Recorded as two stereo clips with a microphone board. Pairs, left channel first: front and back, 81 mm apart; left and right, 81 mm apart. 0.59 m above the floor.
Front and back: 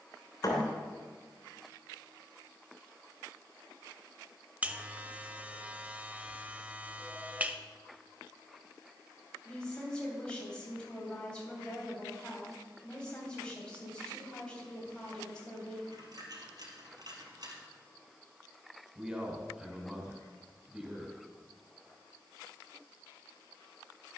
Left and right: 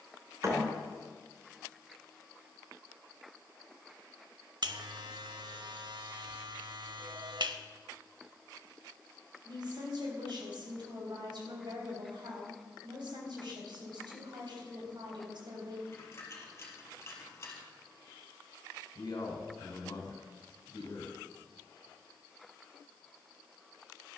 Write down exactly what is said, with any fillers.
These censored wishes seem to arise from a veritable hell. No censorship seems too harsh to be applied against their rape. We all have a mother, the earth.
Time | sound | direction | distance
0.4 | a thud | 40° right | 3 m
4.6 | a buzzer | 110° right | 0.7 m
9.4 | a woman speaking | 80° right | 3.5 m
15.9 | a dropped coin | 145° left | 2 m
18.9 | a man speaking | 100° left | 2.5 m